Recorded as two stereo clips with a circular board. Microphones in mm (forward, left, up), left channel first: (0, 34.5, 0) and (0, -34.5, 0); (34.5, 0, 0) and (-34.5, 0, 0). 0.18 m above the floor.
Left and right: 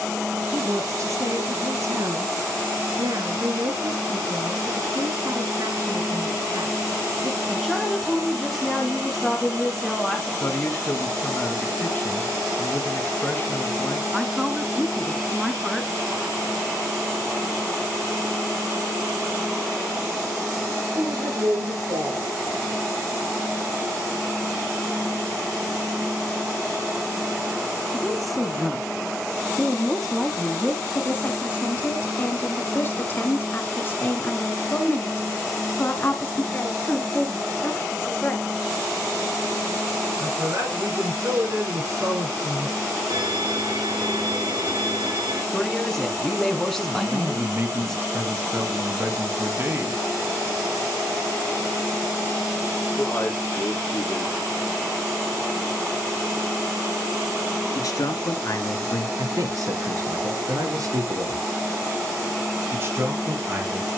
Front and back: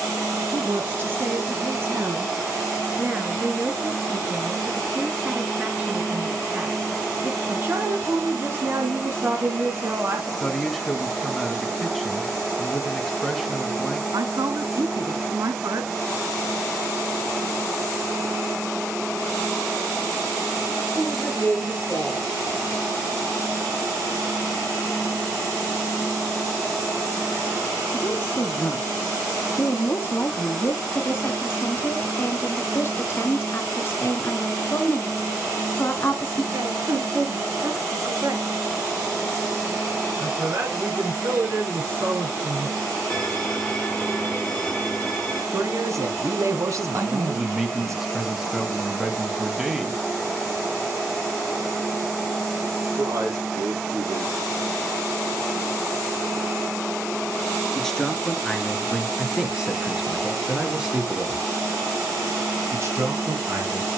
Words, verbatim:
He wants to stay at the hotel. Now, we know from details that the key satisfaction is in the cat. If China told me just now you were starting this, how I... Gordiushka would come out of the kitchen, and with an expression of blank... I told her she could eat my part. He most likely used to the city center and in the first attempt after staying under four minutes for opposite very confident. This is right. After that, we can fill it in with solid food. Couriers and relay horses by night. I've been making these presents about in your bedroom for days. So heißt Großkugel. Each drop from eyelid when I think, said Prince Michael, that I will sleep a little. Each drop from eyelid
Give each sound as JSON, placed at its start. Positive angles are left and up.
{"t": 0.5, "sound": "a woman speaking", "azimuth_deg": -125, "distance_m": 3.0}
{"t": 3.0, "sound": "a woman speaking", "azimuth_deg": -110, "distance_m": 3.5}
{"t": 7.5, "sound": "a woman speaking", "azimuth_deg": 175, "distance_m": 1.4}
{"t": 10.4, "sound": "a man speaking", "azimuth_deg": 85, "distance_m": 1.7}
{"t": 14.1, "sound": "a woman speaking", "azimuth_deg": -170, "distance_m": 1.8}
{"t": 20.9, "sound": "a woman speaking", "azimuth_deg": -100, "distance_m": 5.0}
{"t": 27.9, "sound": "a woman speaking", "azimuth_deg": 5, "distance_m": 1.2}
{"t": 30.9, "sound": "a woman speaking", "azimuth_deg": 45, "distance_m": 1.8}
{"t": 36.5, "sound": "a woman speaking", "azimuth_deg": 150, "distance_m": 3.0}
{"t": 40.2, "sound": "a man speaking", "azimuth_deg": -140, "distance_m": 8.0}
{"t": 43.1, "sound": "a violin", "azimuth_deg": -75, "distance_m": 2.5}
{"t": 45.5, "sound": "a man speaking", "azimuth_deg": 170, "distance_m": 1.7}
{"t": 47.0, "sound": "a man speaking", "azimuth_deg": -105, "distance_m": 1.8}
{"t": 53.0, "sound": "a man speaking", "azimuth_deg": 150, "distance_m": 5.0}
{"t": 57.8, "sound": "a man speaking", "azimuth_deg": 80, "distance_m": 2.0}
{"t": 59.2, "sound": "a man speaking", "azimuth_deg": -105, "distance_m": 2.5}
{"t": 62.7, "sound": "a man speaking", "azimuth_deg": -140, "distance_m": 3.5}